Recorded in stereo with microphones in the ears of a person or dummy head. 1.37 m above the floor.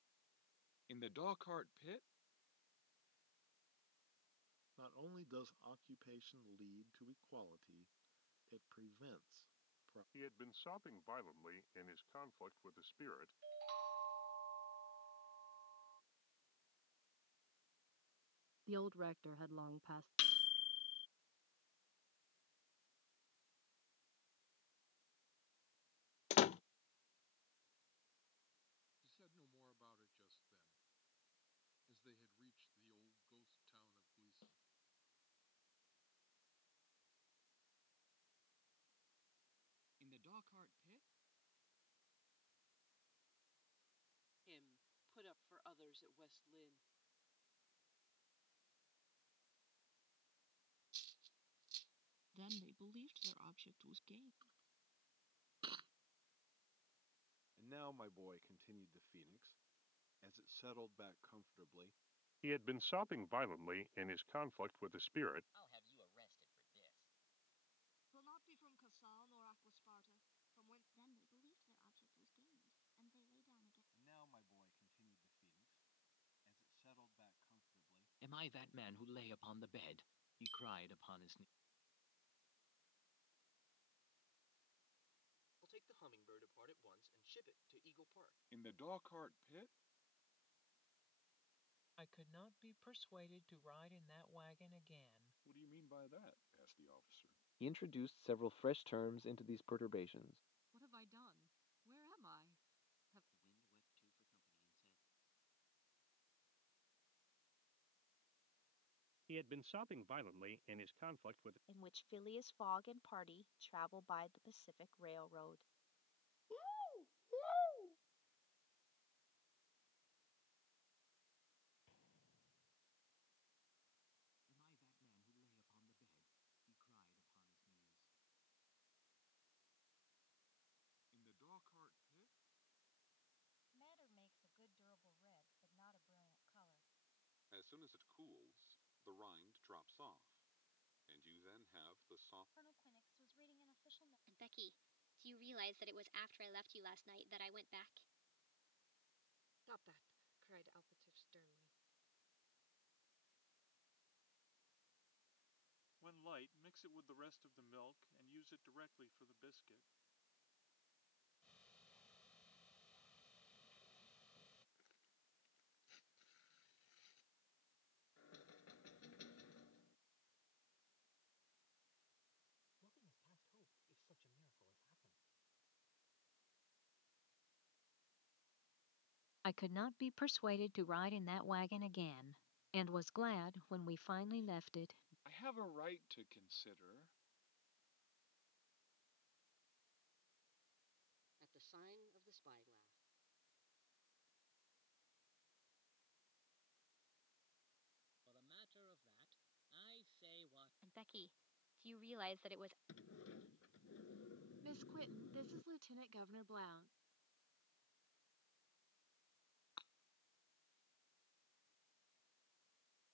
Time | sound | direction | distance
0.9 | a man speaking | 60° left (ahead or behind) | ?
4.8 | a man speaking | 85° right | ?
10.1 | a man speaking | 20° left (ahead or behind) | ?
13.4 | a chime | 55° right (ahead or behind) | ?
18.7 | a woman speaking | 85° right | ?
20.2 | a microwave | 70° left (ahead or behind) | ?
26.3 | a door slam | 50° left (ahead or behind) | ?
29.0 | a man speaking | 5° left (ahead or behind) | ?
34.4 | a snare drum | 85° left | ?
40.0 | a man speaking | 40° right (ahead or behind) | ?
44.5 | a woman speaking | 5° left (ahead or behind) | ?
50.9 | a dropped coin | 50° right (ahead or behind) | ?
52.3 | a woman speaking | 35° right (ahead or behind) | ?
54.4 | crushing | 25° right (ahead or behind) | ?
57.6 | a man speaking | 10° right (ahead or behind) | ?
62.4 | a man speaking | 10° right (ahead or behind) | ?
65.5 | a man speaking | 25° left (ahead or behind) | ?
68.1 | a woman speaking | 40° left (ahead or behind) | ?
70.9 | a woman speaking | 20° left (ahead or behind) | ?
73.9 | a man speaking | 45° left (ahead or behind) | ?
78.2 | a man speaking | 70° left (ahead or behind) | ?
80.5 | a bicycle bell | 30° right (ahead or behind) | ?
85.6 | a man speaking | 70° left (ahead or behind) | ?
88.5 | a man speaking | 10° left (ahead or behind) | ?
92.0 | a woman speaking | 5° left (ahead or behind) | ?
95.5 | a man speaking | 55° left (ahead or behind) | ?
97.6 | a man speaking | 30° left (ahead or behind) | ?
100.7 | a woman speaking | 15° right (ahead or behind) | ?
103.3 | a man speaking | 45° left (ahead or behind) | ?
109.3 | a man speaking | 40° right (ahead or behind) | ?
111.7 | a woman speaking | 30° left (ahead or behind) | ?
116.5 | a bird | 5° left (ahead or behind) | ?
121.9 | an explosion | 85° left | ?
124.5 | a man speaking | 65° left (ahead or behind) | ?
131.1 | a man speaking | 90° left | ?
133.7 | a woman speaking | 30° left (ahead or behind) | ?
137.5 | a man speaking | 10° right (ahead or behind) | ?
142.6 | a woman speaking | 25° left (ahead or behind) | ?
144.3 | a woman speaking | 50° right (ahead or behind) | ?
149.7 | a woman speaking | 70° right (ahead or behind) | ?
156.0 | a man speaking | 80° left | ?
161.4 | ticking | 10° left (ahead or behind) | ?
164.8 | tearing paper | 75° left (ahead or behind) | ?
168.2 | knocking | 85° left | ?
172.8 | a man speaking | 45° left (ahead or behind) | ?
179.4 | a woman speaking | 85° left | ?
185.2 | a man speaking | 60° left (ahead or behind) | ?
191.4 | a man speaking | 50° right (ahead or behind) | ?
198.3 | a man speaking | 25° right (ahead or behind) | ?
200.8 | a woman speaking | 10° right (ahead or behind) | ?
202.9 | a sliding door | 85° left | ?
204.6 | a woman speaking | 80° right | ?
209.8 | breaking glass | 25° left (ahead or behind) | ?